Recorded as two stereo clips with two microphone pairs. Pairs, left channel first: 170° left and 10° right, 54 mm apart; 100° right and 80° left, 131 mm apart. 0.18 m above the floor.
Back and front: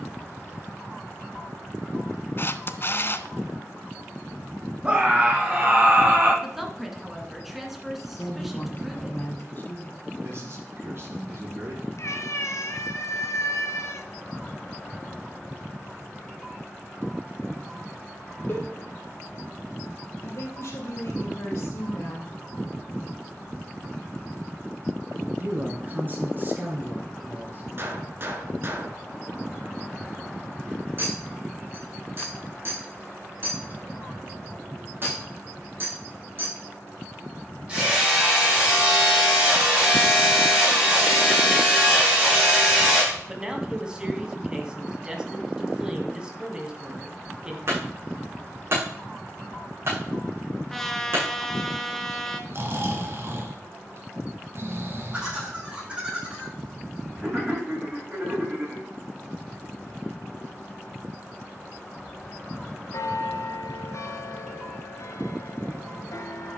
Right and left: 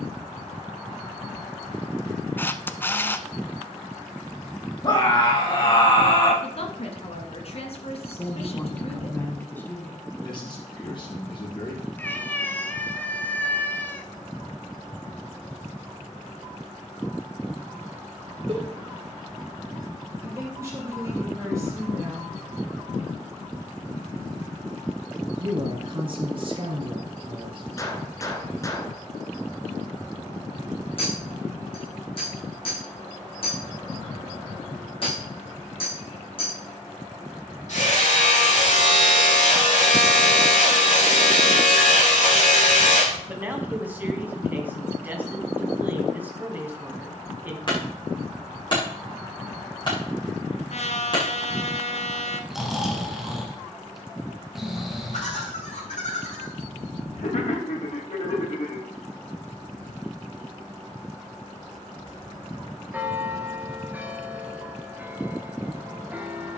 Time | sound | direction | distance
2.4 | a camera shutter | 165° right | 0.6 m
4.8 | a scream | 65° right | 2 m
6.4 | a woman speaking | 90° right | 1.9 m
8.2 | a man speaking | 165° right | 1.6 m
10.2 | a man speaking | 45° right | 6.5 m
12.0 | a cat meowing | 170° right | 1.0 m
18.5 | a cowbell | 125° left | 3 m
20.2 | a woman speaking | 150° left | 4.5 m
25.4 | a man speaking | 40° left | 3 m
27.8 | a gunshot | 40° right | 1.5 m
31.0 | a clink | 55° right | 5.5 m
37.7 | hammering | 75° right | 5.5 m
43.3 | a man speaking | 30° left | 1.7 m
47.7 | a clunk | 45° right | 6 m
50.7 | a trumpet | 105° right | 1.2 m
52.5 | snoring | 5° right | 1.8 m
55.1 | laughter | 80° right | 5.5 m
62.0 | a bell | 160° left | 1.0 m